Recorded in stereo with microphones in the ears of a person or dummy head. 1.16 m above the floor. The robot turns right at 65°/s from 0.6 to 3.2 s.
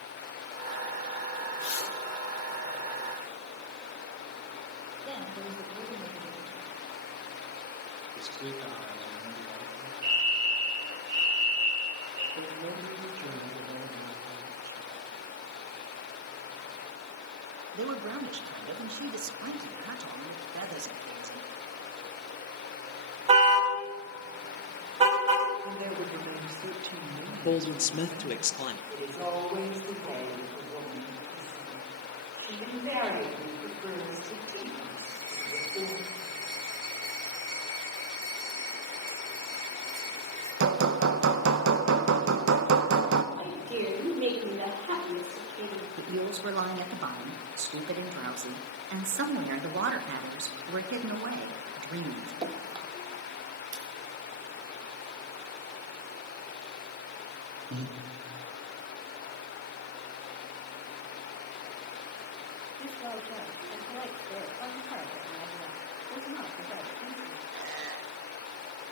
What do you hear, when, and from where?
1.6 s a zipper: 45° left (ahead or behind), 4.5 m; by 1.9 s 65° left (ahead or behind), 4.5 m
5.0 s a woman speaking: 5° right (ahead or behind), 4.5 m
8.2 s a man speaking: centre (ahead or behind), 2.5 m
10.0 s a fire alarm: 50° right (ahead or behind), 5 m
12.3 s a man speaking: 50° right (ahead or behind), 2.0 m
17.7 s a man speaking: 70° right (ahead or behind), 1.1 m
23.3 s a car horn: 35° right (ahead or behind), 3.5 m
25.6 s a woman speaking: 45° right (ahead or behind), 2 m
27.4 s a woman speaking: 45° left (ahead or behind), 0.8 m
28.9 s a woman speaking: 15° right (ahead or behind), 5.5 m
35.0 s a bell: 30° right (ahead or behind), 6 m
40.6 s hammering: 60° right (ahead or behind), 0.9 m
43.3 s a woman speaking: 35° right (ahead or behind), 3 m
46.0 s a woman speaking: 55° right (ahead or behind), 1.0 m
52.4 s dripping: 25° right (ahead or behind), 1.0 m
53.7 s scissors: 40° right (ahead or behind), 3 m
57.7 s breathing: 50° right (ahead or behind), 1.7 m
62.8 s a woman speaking: 10° left (ahead or behind), 2 m
67.5 s a squeak: 55° right (ahead or behind), 1.1 m